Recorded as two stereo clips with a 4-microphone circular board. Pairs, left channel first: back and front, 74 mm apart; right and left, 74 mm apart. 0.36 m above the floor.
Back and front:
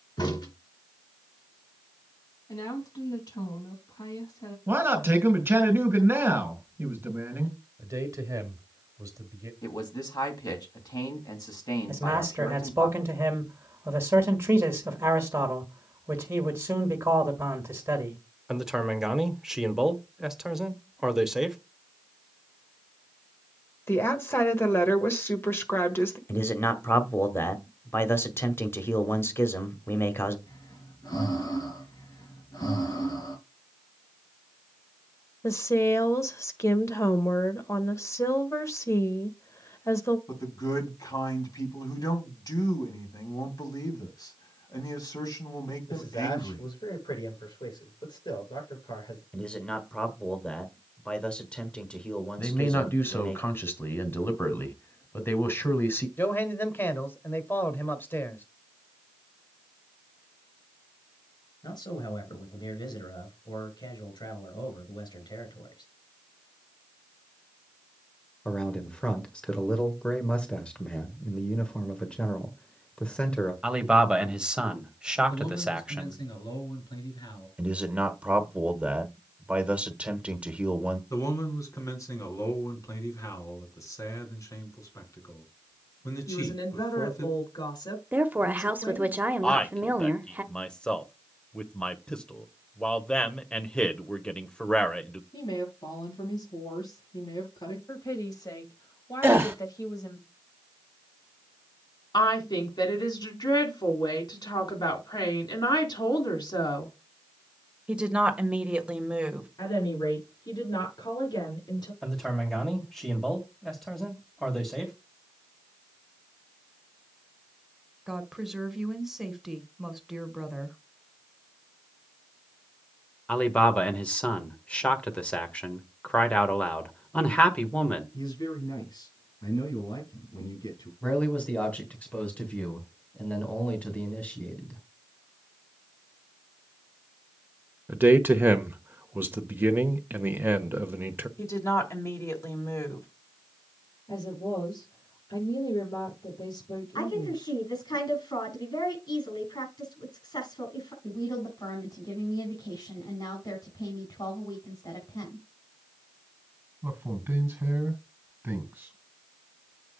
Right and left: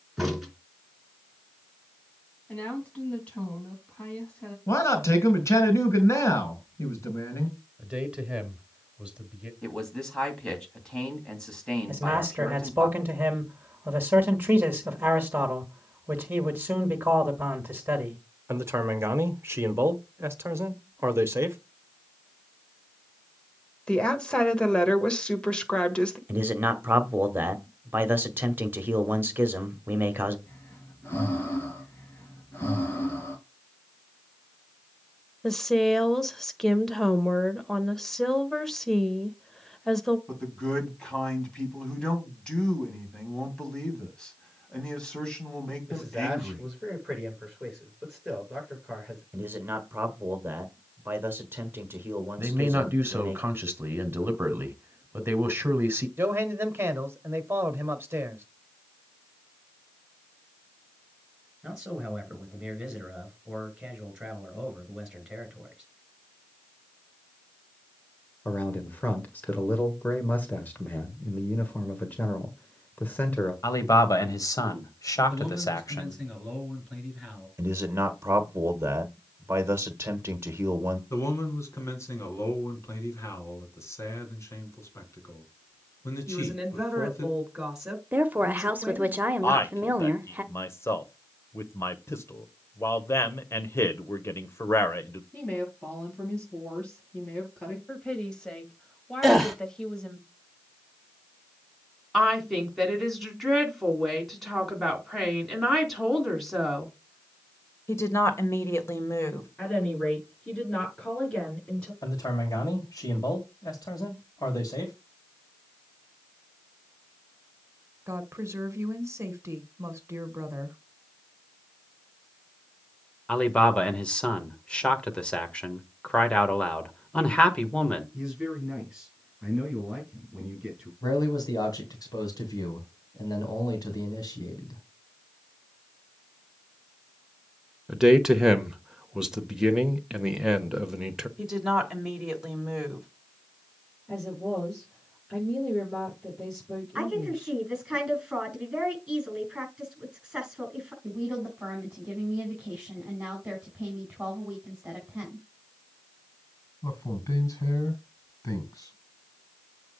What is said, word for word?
announced in the tone of pious satisfaction. Why not take him to Chattanooga now? He was demanding. A day to him was the beginning. It was this high pitch attained and sustained. His master had spoken to him of a certain treatise of Aristotle, which he would soon be called upon to study. And the Tarmangani, she and Bull? asked Tarzan. Are they safe? The outside of the letter was superscribed as... And is it not probable that, by thus attempting to heal one schism, we may cause... The sails skimmed homeward on the silver sea as the... But the good, kind people who don't do anything won't believe this, and the assertion will make them Missus angry. Ash was very pretty and persuasive, but still, Doctor Carr has... And is it not probable that, by thus attempting to heal one schism... They may not do so may... consciously and deliberately, but they will surely see... Joe handed them candles, and they followed him upstairs. Not so, however, with the mere visitor of, or casual traveler over, the Western Territories. Around in front stood a little gray-mustached man in the uniform of a general, the center of... Ali Baba and his son, shocked at this action. A low and plaintive howl. And is it not probable that, by thus attempting to heal one... The woman was commencing a low and plaintive howl at the sad and shameful spectacle. When the he chief was an inveterate old gossip. Therefore, a house with which I am not I familiar... I myself. With my pistol, while them and Hid were getting Ferrara into... He may have fallen from his horse. He may have cut it. For pity's sake, why is it that he was in... I think that it is a dreadful way to talk about praying, and I told her so. He did not immediately move. At any rate, he did not call again until... And the Tarmangani, she and Bull? asked Tarzan. Are they safe? God preserve you in safety, most dear brother. Ali Baba and his son, shocked at this action, cried out aloud, Unhappy woman! He is very nice. I know you'll like him when you get to... Rarely was the object exposed to view, and then only to the initiated. A day to him was the beginning and the end of an eternity. He did not immediately move. As it was, I merely remarked that they spoke English. I can conceive this kind of fraud to be very easily practiced with successful if I wheedled the firm into giving me a vacation, and now they're to pay me twelve a week instead of ten. La Fontaine's hair thinks.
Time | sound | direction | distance
0.2 | a crack | straight behind | 3 m
2.5 | a woman speaking | 160° right | 3.5 m
4.7 | a man speaking | 50° right | 2.5 m
7.8 | a man speaking | 20° left | 1.7 m
9.6 | a man speaking | 170° right | 3 m
11.9 | a man speaking | 40° left | 1.4 m
18.5 | a man speaking | 80° left | 1.1 m
23.9 | a woman speaking | 155° right | 1.4 m
26.3 | a man speaking | 140° left | 1.3 m
30.5 | breathing | 150° right | 2.5 m
35.4 | a woman speaking | 170° right | 1.0 m
40.3 | a man speaking | 165° right | 3 m
45.9 | a man speaking | straight behind | 5.5 m
49.3 | a man speaking | 115° left | 1.4 m
52.4 | a man speaking | 135° left | 1.8 m
56.2 | a man speaking | 130° left | 1.5 m
61.6 | a man speaking | 175° left | 5 m
68.5 | a man speaking | 125° right | 1.5 m
73.6 | a man speaking | 75° right | 1.4 m
75.3 | a man speaking | 175° right | 6.5 m
77.6 | a man speaking | 60° left | 1.3 m
81.1 | a man speaking | 140° right | 3 m
86.3 | a woman speaking | 170° left | 3 m
88.1 | a woman speaking | 45° left | 1.2 m
89.4 | a man speaking | 110° right | 1.1 m
95.3 | a woman speaking | 165° right | 6 m
97.9 | a woman speaking | 170° right | 1.8 m
99.2 | a gasp | 5° left | 1.7 m
102.1 | a woman speaking | straight behind | 3 m
107.9 | a woman speaking | 65° right | 1.6 m
109.6 | a woman speaking | 170° right | 5.5 m
112.0 | a man speaking | 95° right | 2 m
118.1 | a woman speaking | 80° left | 1.5 m
123.3 | a man speaking | 140° right | 1.2 m
128.1 | a man speaking | 170° left | 5 m
131.0 | a man speaking | 110° right | 2.5 m
137.9 | a man speaking | 15° left | 0.9 m
141.4 | a woman speaking | 165° left | 1.8 m
144.1 | a woman speaking | 175° right | 5.5 m
146.9 | a woman speaking | 170° left | 5.5 m
151.0 | a woman speaking | 170° left | 3.5 m
156.8 | a man speaking | 65° right | 3 m